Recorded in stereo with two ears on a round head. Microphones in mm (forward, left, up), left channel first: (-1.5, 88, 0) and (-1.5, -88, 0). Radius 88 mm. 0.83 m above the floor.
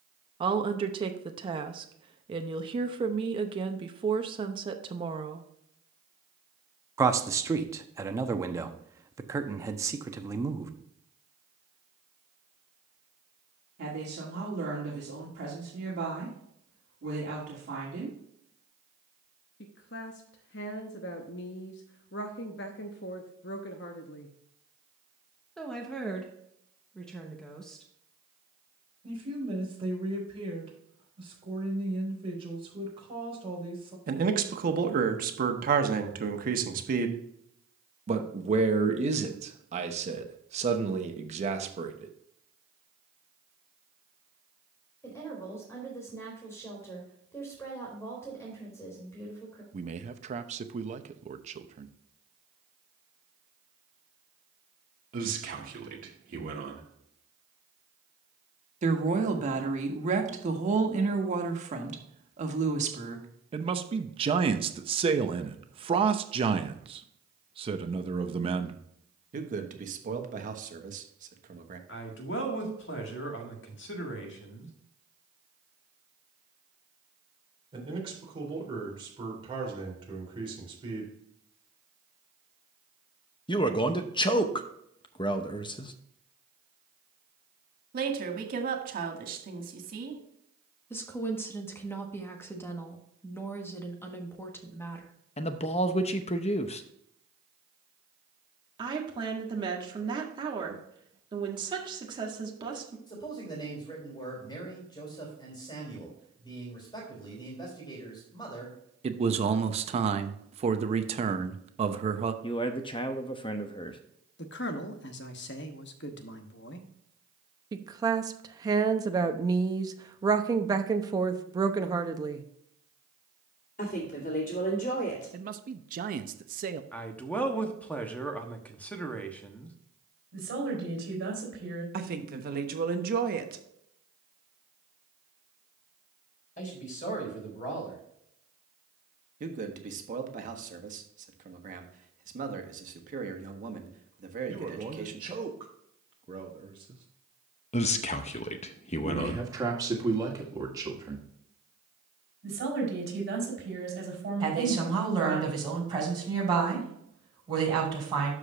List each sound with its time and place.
0.4 s a woman speaking: 25° right (ahead or behind), 0.7 m
7.0 s a man speaking: 15° right (ahead or behind), 0.9 m
13.8 s a woman speaking: 55° right (ahead or behind), 2.5 m
19.6 s a woman speaking: 60° left (ahead or behind), 0.8 m
25.6 s a woman speaking: 5° left (ahead or behind), 1.0 m
29.0 s a woman speaking: 30° right (ahead or behind), 4.5 m
34.1 s a man speaking: 45° right (ahead or behind), 1.2 m
38.1 s a man speaking: 35° right (ahead or behind), 1.1 m
45.0 s a woman speaking: 10° left (ahead or behind), 3.5 m
49.7 s a man speaking: 35° right (ahead or behind), 0.7 m
55.1 s a man speaking: 45° right (ahead or behind), 2 m
58.8 s a woman speaking: 35° right (ahead or behind), 1.5 m
63.5 s a man speaking: 30° right (ahead or behind), 0.8 m
69.3 s a man speaking: 40° right (ahead or behind), 1.3 m
71.9 s a man speaking: 65° left (ahead or behind), 1.9 m
77.7 s a man speaking: 25° right (ahead or behind), 3.5 m
83.5 s a man speaking: 25° left (ahead or behind), 0.7 m
87.9 s a woman speaking: 45° right (ahead or behind), 1.9 m
90.9 s a woman speaking: 15° left (ahead or behind), 1.3 m
95.4 s a man speaking: 35° left (ahead or behind), 0.7 m
98.8 s a woman speaking: 25° right (ahead or behind), 1.7 m
103.1 s a man speaking: 25° left (ahead or behind), 3 m
109.0 s a man speaking: 30° right (ahead or behind), 0.8 m
112.4 s a man speaking: 25° left (ahead or behind), 0.7 m
114.4 s a man speaking: 60° left (ahead or behind), 1.1 m
117.7 s a woman speaking: 20° right (ahead or behind), 0.8 m
123.8 s a woman speaking: 45° left (ahead or behind), 2.5 m
125.3 s a man speaking: 45° right (ahead or behind), 0.6 m
126.9 s a man speaking: 10° left (ahead or behind), 1.1 m
130.3 s a woman speaking: 60° right (ahead or behind), 3.5 m
131.9 s a woman speaking: 50° right (ahead or behind), 1.2 m
136.6 s a man speaking: 40° left (ahead or behind), 3.5 m
139.4 s a man speaking: 40° right (ahead or behind), 1.4 m
144.5 s a man speaking: 25° right (ahead or behind), 0.9 m
147.7 s a man speaking: 35° left (ahead or behind), 0.7 m
149.0 s a man speaking: 20° right (ahead or behind), 1.7 m
152.4 s a woman speaking: 55° right (ahead or behind), 4.5 m
154.4 s a woman speaking: 25° right (ahead or behind), 4.5 m